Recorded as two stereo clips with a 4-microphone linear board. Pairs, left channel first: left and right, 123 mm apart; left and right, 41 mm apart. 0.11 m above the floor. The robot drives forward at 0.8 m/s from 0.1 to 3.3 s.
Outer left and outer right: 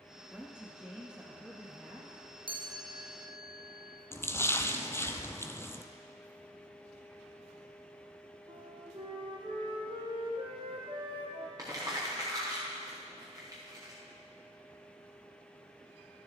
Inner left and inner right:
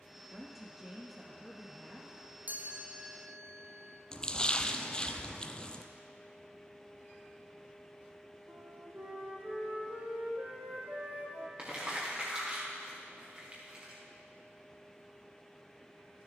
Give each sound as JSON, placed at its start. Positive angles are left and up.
{"t": 0.3, "sound": "a woman speaking", "side_deg": -10, "distance_m": 1.2}
{"t": 2.5, "sound": "a chime", "side_deg": -45, "distance_m": 0.8}
{"t": 4.1, "sound": "a splash", "side_deg": 20, "distance_m": 0.6}
{"t": 8.5, "sound": "a flute", "side_deg": -45, "distance_m": 1.6}
{"t": 11.6, "sound": "crumpling", "side_deg": -30, "distance_m": 3.5}